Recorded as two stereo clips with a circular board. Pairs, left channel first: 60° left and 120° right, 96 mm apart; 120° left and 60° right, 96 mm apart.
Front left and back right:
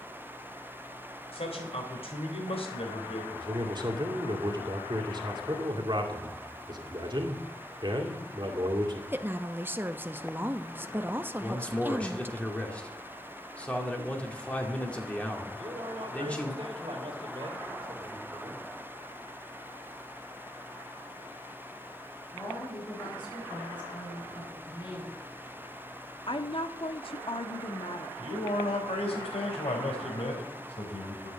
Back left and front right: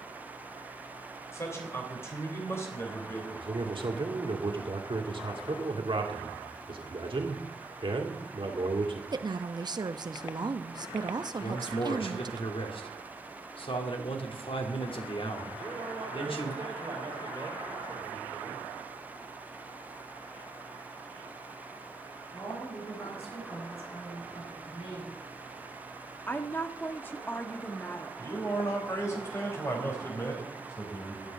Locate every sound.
1.3 s a man speaking: 55° left, 3.5 m
3.3 s a man speaking: 85° right, 2 m
9.1 s a woman speaking: 60° right, 0.5 m
11.4 s a man speaking: 135° left, 2.5 m
15.5 s a man speaking: 125° right, 2.5 m
22.3 s a woman speaking: 100° left, 8.5 m
26.3 s a woman speaking: 50° left, 1.2 m
28.2 s a man speaking: 60° left, 4 m